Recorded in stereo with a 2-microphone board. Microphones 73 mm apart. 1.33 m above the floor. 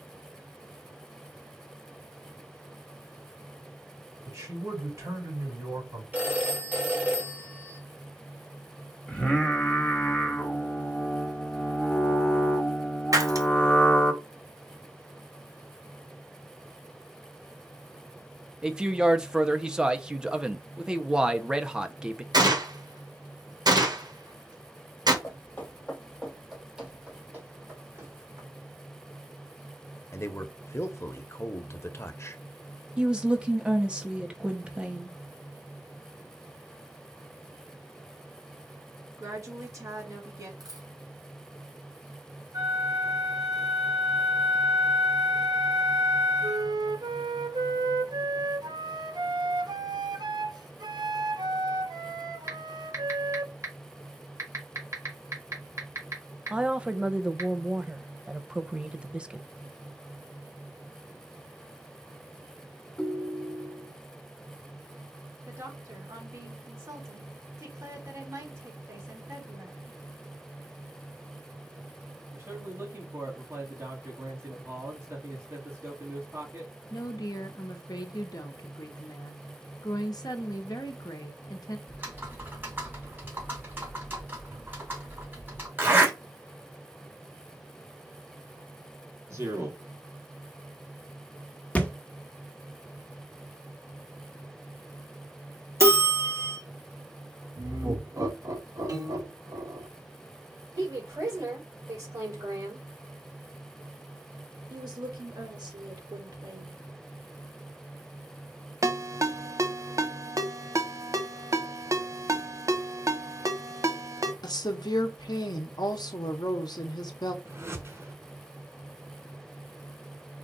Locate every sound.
4.3 s a man speaking: 45° right (ahead or behind), 3.5 m
6.1 s a phone ringing: 20° right (ahead or behind), 1.4 m
9.1 s singing: 15° left (ahead or behind), 1.7 m
13.1 s breaking glass: 50° right (ahead or behind), 1.3 m
18.6 s a man speaking: 10° right (ahead or behind), 0.7 m
22.3 s a gunshot: 70° right (ahead or behind), 1.2 m
25.2 s footsteps: 35° left (ahead or behind), 1.7 m; by 28.5 s 40° right (ahead or behind), 3 m
30.1 s a man speaking: 40° left (ahead or behind), 0.7 m
33.0 s a woman speaking: 15° right (ahead or behind), 1.0 m
39.2 s a woman speaking: 45° right (ahead or behind), 1.8 m
40.6 s a dropped coin: 60° right (ahead or behind), 2 m
42.5 s a flute: 65° right (ahead or behind), 2.5 m
46.4 s a flute: 80° right, 0.7 m
52.5 s typing on a keyboard: 45° right (ahead or behind), 1.5 m
56.5 s a woman speaking: 15° right (ahead or behind), 0.6 m
63.0 s a ringtone: 10° left (ahead or behind), 0.8 m
65.5 s a woman speaking: 40° right (ahead or behind), 3 m
72.3 s a man speaking: 35° right (ahead or behind), 1.7 m
76.9 s a woman speaking: 60° left (ahead or behind), 1.0 m
81.9 s typing on a keyboard: 30° right (ahead or behind), 2.5 m
85.8 s a zipper: 30° right (ahead or behind), 2.5 m
89.3 s a man speaking: 35° right (ahead or behind), 2.0 m
91.8 s a thud: 20° left (ahead or behind), 1.3 m
95.8 s a bell: 40° right (ahead or behind), 1.7 m
97.6 s laughter: 50° right (ahead or behind), 2.0 m
98.9 s a piano: 55° right (ahead or behind), 3.5 m
100.8 s a woman speaking: 50° right (ahead or behind), 3.5 m
104.7 s a woman speaking: 70° right (ahead or behind), 3.5 m
108.8 s a ringtone: 50° right (ahead or behind), 0.7 m
114.4 s a woman speaking: 70° left (ahead or behind), 0.8 m
117.5 s a whoosh: 35° right (ahead or behind), 1.2 m